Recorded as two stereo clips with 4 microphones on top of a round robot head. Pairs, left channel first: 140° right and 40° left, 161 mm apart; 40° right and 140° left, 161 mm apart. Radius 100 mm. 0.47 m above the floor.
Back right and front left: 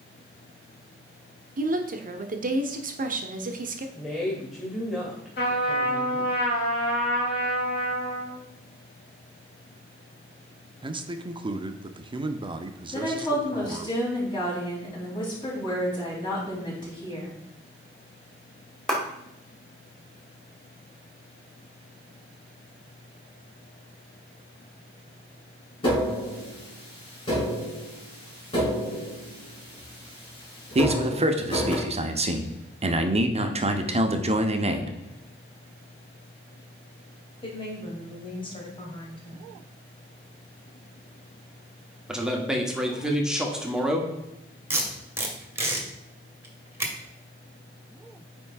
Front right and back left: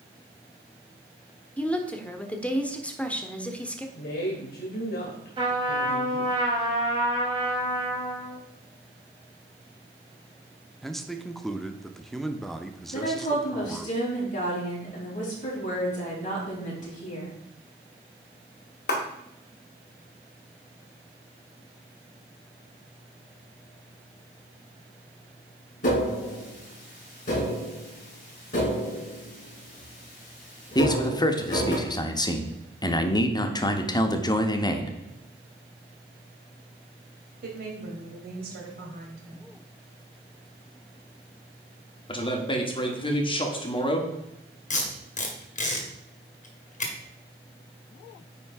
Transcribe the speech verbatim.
He looked at her with a dazed expression as if he skipped. Nay, which you do not. Hence they concluded that the human body possesses. Then I told them of Stoom and Gaudian and the whispered words I had not been meant to hear. These were the first of the species I had seen, and I need not try to tell the joy they made. It made move, the rain started behind him. Better let Bates raid the village shops tomorrow.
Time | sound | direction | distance
1.6 | a woman speaking | 40° left | 1.1 m
4.0 | a woman speaking | 50° right | 2.5 m
5.4 | a trumpet | 160° right | 2.5 m
10.8 | a man speaking | 45° left | 0.7 m
12.9 | a woman speaking | 80° right | 4 m
18.9 | a clap | 50° right | 1.8 m
25.8 | tapping | 80° right | 4 m
30.8 | a man speaking | 15° left | 0.9 m
37.4 | a woman speaking | 160° left | 2.5 m
42.1 | a man speaking | 40° right | 1.4 m
44.7 | tape being pulled | 30° right | 1.7 m